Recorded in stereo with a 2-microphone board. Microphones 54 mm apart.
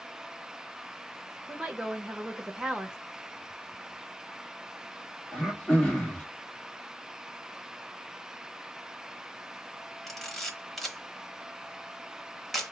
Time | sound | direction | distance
1.5 | a woman speaking | 15° right (ahead or behind) | 1.1 m
5.3 | throat clearing | 20° left (ahead or behind) | 1.5 m
10.1 | a camera shutter | 5° left (ahead or behind) | 1.0 m